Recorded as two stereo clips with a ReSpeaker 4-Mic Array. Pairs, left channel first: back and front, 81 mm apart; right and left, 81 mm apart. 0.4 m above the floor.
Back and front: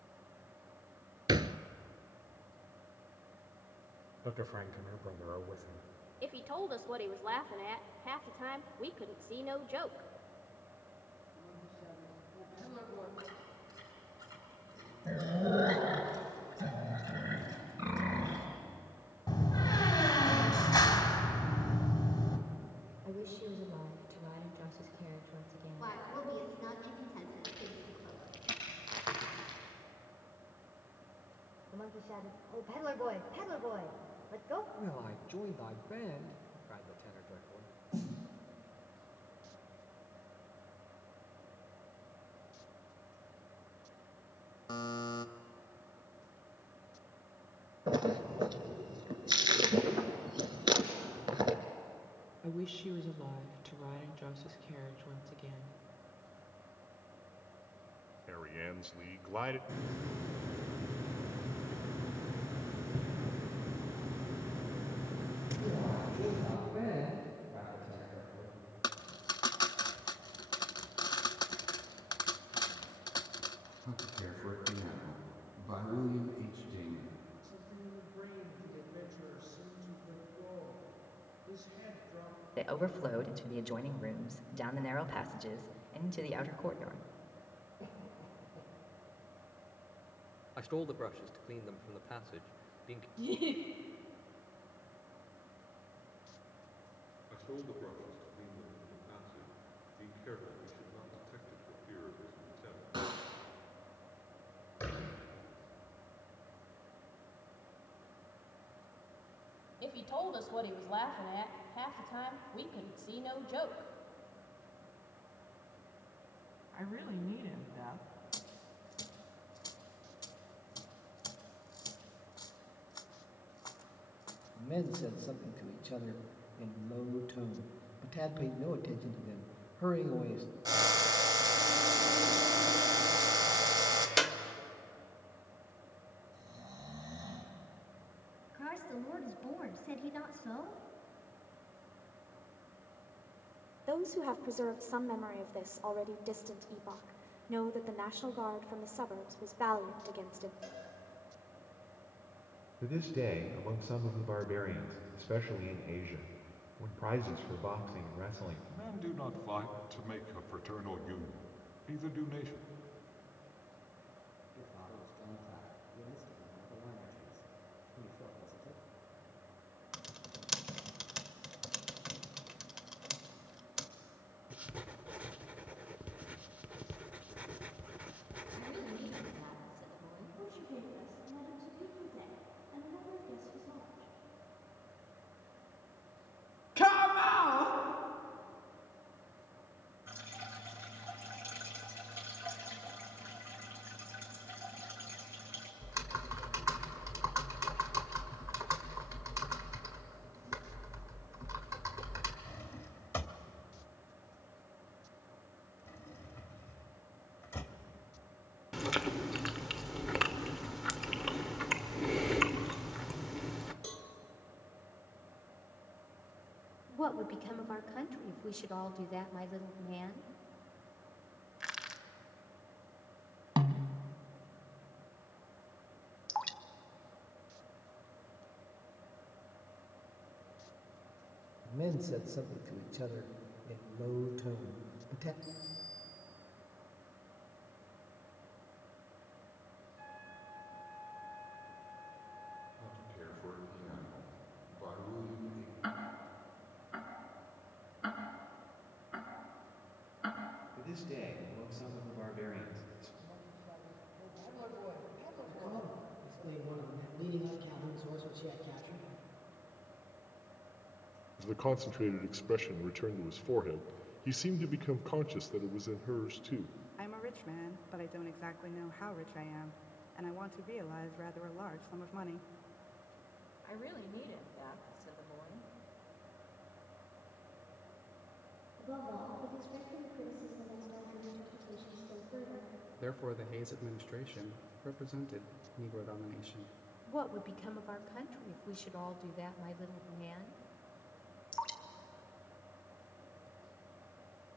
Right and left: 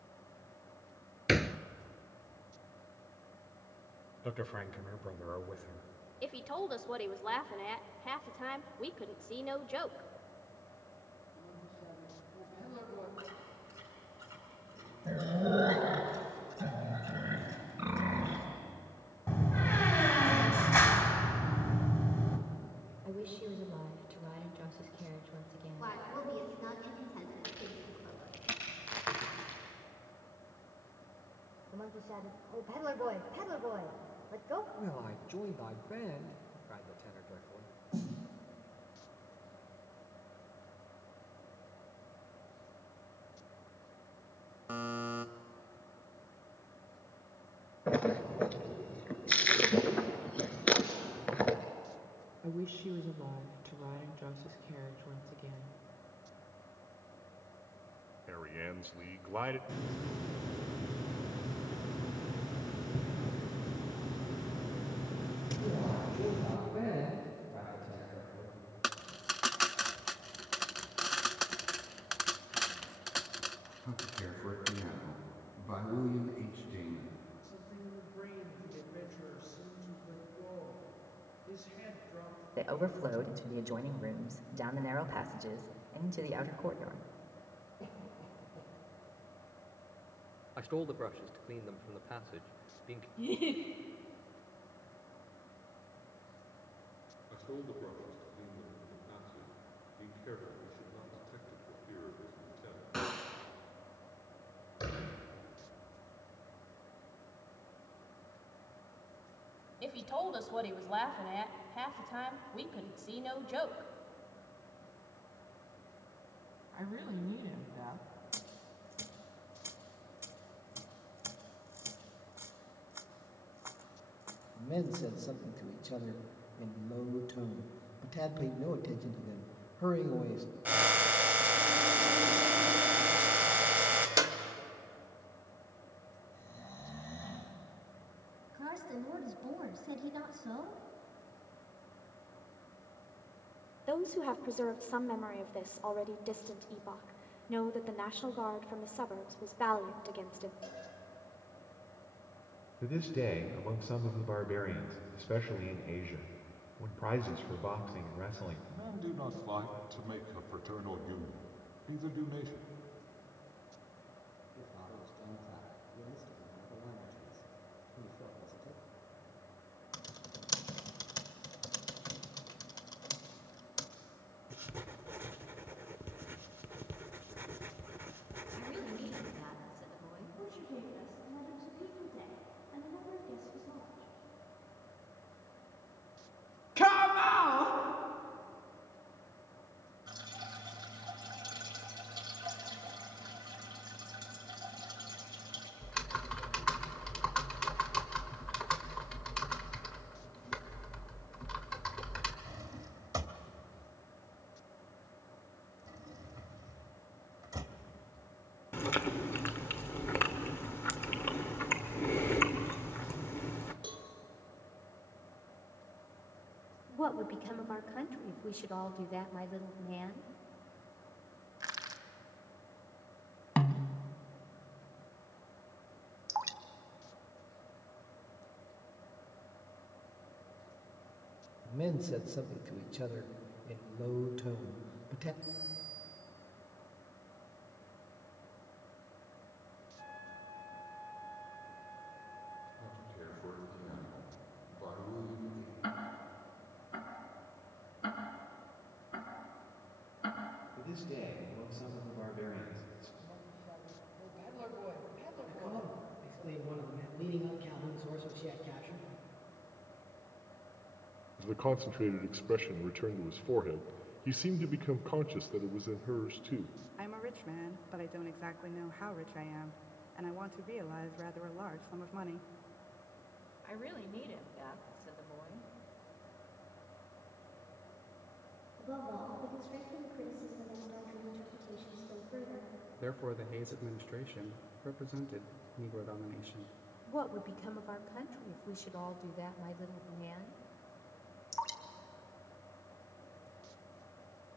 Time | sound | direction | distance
1.3 | a thud | straight ahead | 0.6 m
4.2 | a man speaking | 10° right | 1.3 m
6.2 | a woman speaking | 25° right | 0.8 m
11.3 | a woman speaking | 100° right | 6 m
13.2 | chewing | 35° left | 5.5 m
19.3 | a door slam | 145° right | 2 m
23.1 | a woman speaking | 25° left | 1.8 m
25.8 | a woman speaking | 120° right | 3.5 m
27.4 | a crack | 20° right | 4 m
31.7 | a woman speaking | 55° left | 1.4 m
34.7 | a man speaking | 130° right | 1.2 m
37.9 | a snare drum | 45° left | 4 m
44.7 | a buzzer | 155° left | 0.8 m
47.9 | a splash | 15° right | 1.2 m
52.4 | a woman speaking | 90° left | 1.1 m
58.3 | a man speaking | 60° left | 0.9 m
59.7 | a hiss | 50° right | 3.5 m
65.5 | a man speaking | 55° right | 9 m
68.8 | a dropped coin | straight behind | 0.5 m
73.8 | a man speaking | 20° right | 3 m
77.4 | a woman speaking | 40° right | 6.5 m
82.6 | a man speaking | 100° left | 1.4 m
87.8 | a cough | 50° right | 7 m
90.6 | a man speaking | 115° left | 0.8 m
93.2 | a giggle | 20° right | 2.5 m
97.3 | a man speaking | 110° right | 6 m
102.9 | a gunshot | 5° right | 1.7 m
104.8 | a thud | 115° right | 6.5 m
109.8 | a woman speaking | 175° right | 1.6 m
116.7 | a woman speaking | 55° left | 2.5 m
118.3 | a dropped coin | 145° left | 1.1 m
124.6 | a man speaking | 115° right | 1.9 m
130.7 | a drill | 25° left | 1.5 m
134.2 | a clap | 90° left | 0.8 m
136.3 | snoring | 30° right | 3 m
138.5 | a woman speaking | 105° left | 2 m
143.9 | a woman speaking | 30° right | 0.9 m
150.6 | a cowbell | 85° right | 9 m
152.8 | a man speaking | 35° right | 1.5 m
158.7 | a man speaking | 85° left | 2 m
164.6 | a man speaking | 125° right | 6.5 m
169.9 | typing on a keyboard | 80° right | 0.8 m
174.5 | writing | 55° left | 0.7 m
178.5 | a woman speaking | 10° left | 5 m
180.4 | a woman speaking | 45° right | 4.5 m
186.8 | a shout | 125° right | 2.5 m
190.1 | dripping | 60° left | 3.5 m
195.8 | typing on a keyboard | 15° right | 1.3 m
202.4 | a drawer | 120° left | 1.2 m
208.7 | chewing | 85° right | 0.9 m
213.8 | a cowbell | 90° left | 2.5 m
216.9 | a woman speaking | 110° right | 1.4 m
221.6 | crushing | 80° left | 1.0 m
223.6 | a snare drum | 15° right | 0.9 m
226.3 | dripping | 110° left | 0.6 m
231.7 | a man speaking | 15° left | 1.8 m
235.4 | a bicycle bell | 30° right | 10 m
240.0 | a trumpet | 70° right | 8.5 m
242.8 | a man speaking | 105° right | 9 m
245.8 | ticking | 85° right | 3.5 m
250.8 | a man speaking | 85° right | 8 m
253.2 | a woman speaking | 10° left | 8 m
255.5 | a man speaking | 20° right | 7 m
261.4 | a man speaking | 90° left | 0.8 m
267.0 | a woman speaking | 130° left | 0.8 m
273.6 | a woman speaking | 145° right | 1.5 m
278.8 | a woman speaking | 15° left | 6 m
283.0 | a man speaking | 65° left | 0.9 m
287.0 | a woman speaking | 110° right | 1.2 m
291.5 | dripping | 110° right | 1.6 m